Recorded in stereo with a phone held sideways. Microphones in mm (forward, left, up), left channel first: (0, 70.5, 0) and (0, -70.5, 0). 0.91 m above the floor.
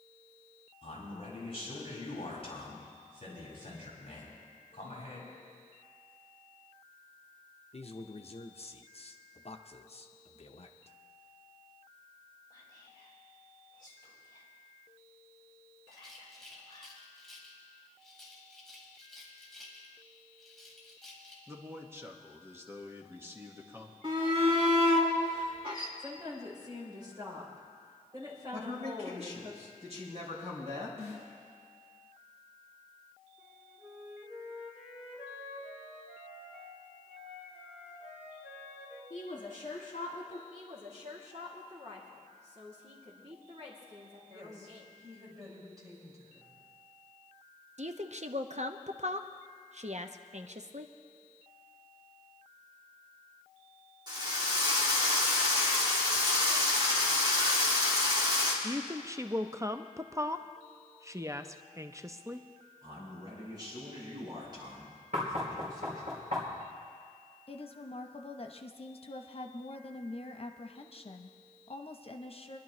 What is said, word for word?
I'm ready as soon as you are, Tom, said the eccentric man. Come ahead. These were the reserved seats, the boxes of the elect. The boy chuckled as though he had received a compliment. Sometimes it seemed to stop. Then it found a hole. But her vacations, did she never come back? He was a sure shot with the he was a sure shot with the rifle, so's he could beat the Redskins at their yes, own game. He had better be taken to her. Do you think she will come, Papa? She asked anxiously. Do you think she will come, Papa? She asked anxiously. I'm ready as soon as you are, Tom. It is remarkable that she seems to have had more than a mere apprehension, almost an assured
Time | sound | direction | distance
0.8 | a man speaking | 45° left (ahead or behind) | 5.5 m
7.7 | a man speaking | 45° left (ahead or behind) | 0.8 m
12.5 | whispering | 30° left (ahead or behind) | 4.5 m
15.9 | a rattle | centre (ahead or behind) | 2.5 m
21.5 | a man speaking | 15° right (ahead or behind) | 1.4 m
24.0 | a shout | 40° right (ahead or behind) | 2.5 m
26.0 | a woman speaking | 30° right (ahead or behind) | 3.5 m
28.5 | a man speaking | 50° right (ahead or behind) | 4.5 m
31.0 | a snare drum | 20° right (ahead or behind) | 6.5 m
33.4 | a flute | 10° right (ahead or behind) | 3 m
39.1 | a woman speaking | 65° left (ahead or behind) | 2 m
40.5 | a woman speaking | 45° right (ahead or behind) | 2.5 m
44.3 | a woman speaking | 25° right (ahead or behind) | 5 m
47.8 | a woman speaking | 55° right (ahead or behind) | 0.7 m
54.1 | a drill | 30° right (ahead or behind) | 2.5 m
58.6 | a woman speaking | 20° right (ahead or behind) | 0.6 m
62.8 | a man speaking | 30° right (ahead or behind) | 6.5 m
65.1 | knocking | 60° right (ahead or behind) | 3 m
67.5 | a woman speaking | 45° left (ahead or behind) | 0.9 m